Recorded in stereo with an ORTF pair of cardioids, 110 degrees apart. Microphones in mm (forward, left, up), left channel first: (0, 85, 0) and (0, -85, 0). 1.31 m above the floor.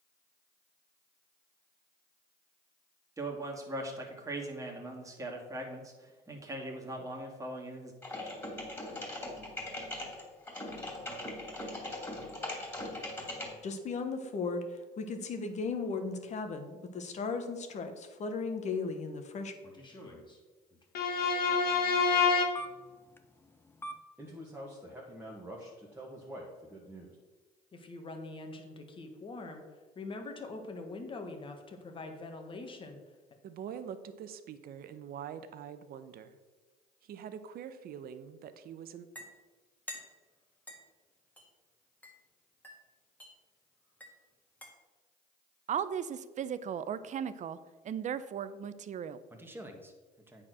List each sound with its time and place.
3.2 s a man speaking: 20° right, 1.9 m
8.0 s typing on a keyboard: 15° left, 3 m
13.6 s a woman speaking: 45° left, 1.2 m
19.6 s a man speaking: 25° left, 3 m
20.9 s a violin: 65° left, 1.3 m
22.6 s a camera shutter: 15° left, 0.7 m
24.2 s a man speaking: 10° right, 1.6 m
27.7 s a woman speaking: 30° left, 1.5 m
33.4 s a woman speaking: 65° right, 0.7 m
39.1 s a clink: 10° left, 1.9 m
45.7 s a woman speaking: 45° right, 0.5 m
49.3 s a man speaking: 10° right, 1.4 m